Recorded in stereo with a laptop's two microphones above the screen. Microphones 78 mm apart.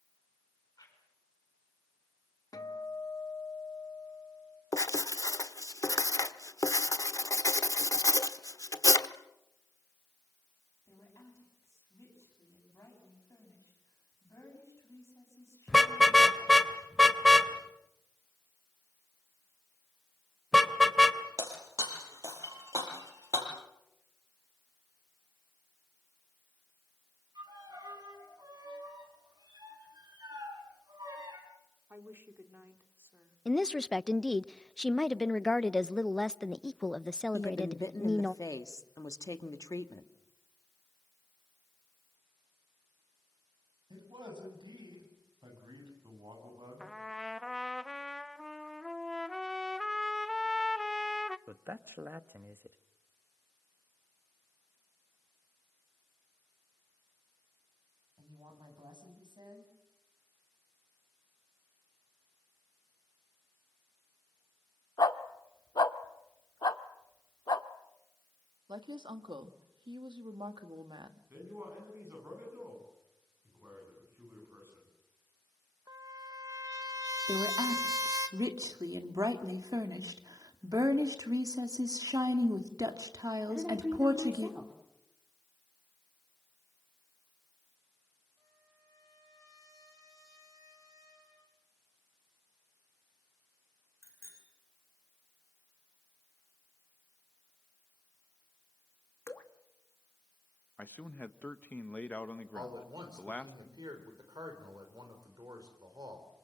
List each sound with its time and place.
0.8 s a whoosh: 50° left (ahead or behind), 7 m
2.5 s a guitar: 55° left (ahead or behind), 1.6 m
4.7 s writing: 50° left (ahead or behind), 1.1 m
10.9 s a woman speaking: 40° left (ahead or behind), 8.5 m
15.7 s a car horn: 5° right (ahead or behind), 2.5 m
21.4 s breaking glass: 50° right (ahead or behind), 6.5 m
27.4 s a violin: 65° right (ahead or behind), 7.5 m
31.9 s a woman speaking: 30° right (ahead or behind), 3 m
33.5 s a woman speaking: 10° left (ahead or behind), 0.6 m
37.3 s a woman speaking: 50° left (ahead or behind), 1.6 m
43.9 s a man speaking: 85° right, 8.5 m
46.8 s a trumpet: 5° right (ahead or behind), 0.7 m
51.5 s a man speaking: 30° right (ahead or behind), 1.1 m
58.2 s a woman speaking: 70° right (ahead or behind), 6.5 m
65.0 s a dog barking: 70° left (ahead or behind), 1.2 m
68.7 s a woman speaking: 80° right, 1.5 m
71.3 s a man speaking: 30° right (ahead or behind), 8.5 m
75.9 s a trumpet: 50° right (ahead or behind), 1.5 m
77.3 s a woman speaking: 50° right (ahead or behind), 2.5 m
83.5 s a woman speaking: 25° right (ahead or behind), 3.5 m
88.4 s a trumpet: 50° right (ahead or behind), 9 m
94.0 s a bicycle bell: 35° left (ahead or behind), 10 m
99.3 s dripping: 35° left (ahead or behind), 1.6 m
100.8 s a man speaking: 20° left (ahead or behind), 1.4 m
102.5 s a man speaking: 65° right (ahead or behind), 4.5 m